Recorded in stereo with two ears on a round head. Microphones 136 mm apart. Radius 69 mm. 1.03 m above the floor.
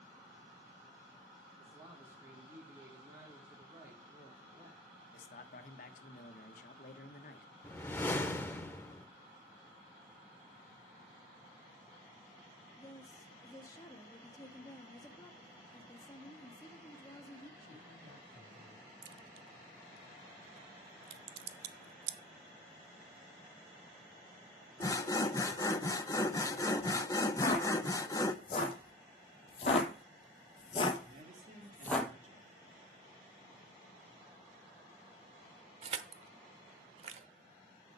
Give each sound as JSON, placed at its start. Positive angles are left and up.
{"t": 1.6, "sound": "a man speaking", "side_deg": -20, "distance_m": 3.0}
{"t": 5.1, "sound": "a man speaking", "side_deg": 55, "distance_m": 1.2}
{"t": 7.6, "sound": "a whoosh", "side_deg": 15, "distance_m": 1.0}
{"t": 12.8, "sound": "a woman speaking", "side_deg": 20, "distance_m": 1.3}
{"t": 17.6, "sound": "a man speaking", "side_deg": -45, "distance_m": 5.5}
{"t": 19.0, "sound": "a crack", "side_deg": -70, "distance_m": 0.8}
{"t": 24.8, "sound": "sawing", "side_deg": 20, "distance_m": 0.7}
{"t": 27.4, "sound": "footsteps", "side_deg": 30, "distance_m": 3.5}
{"t": 31.0, "sound": "a man speaking", "side_deg": -50, "distance_m": 2.5}
{"t": 35.8, "sound": "crushing", "side_deg": -40, "distance_m": 0.9}